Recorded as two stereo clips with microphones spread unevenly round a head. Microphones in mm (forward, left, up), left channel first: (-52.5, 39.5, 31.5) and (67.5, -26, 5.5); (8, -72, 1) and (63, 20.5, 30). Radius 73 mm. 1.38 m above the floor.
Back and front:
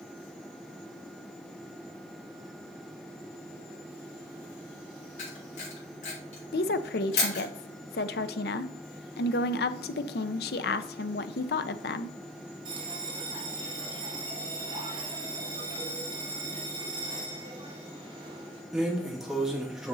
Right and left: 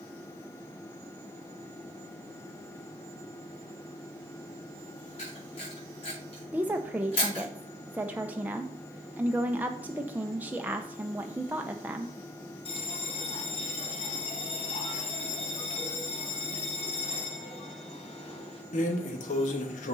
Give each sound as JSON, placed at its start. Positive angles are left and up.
{"t": 5.2, "sound": "a camera shutter", "azimuth_deg": -165, "distance_m": 4.0}
{"t": 6.5, "sound": "a woman speaking", "azimuth_deg": 140, "distance_m": 0.7}
{"t": 12.7, "sound": "a bell", "azimuth_deg": -90, "distance_m": 1.7}
{"t": 18.7, "sound": "a drawer", "azimuth_deg": -125, "distance_m": 0.9}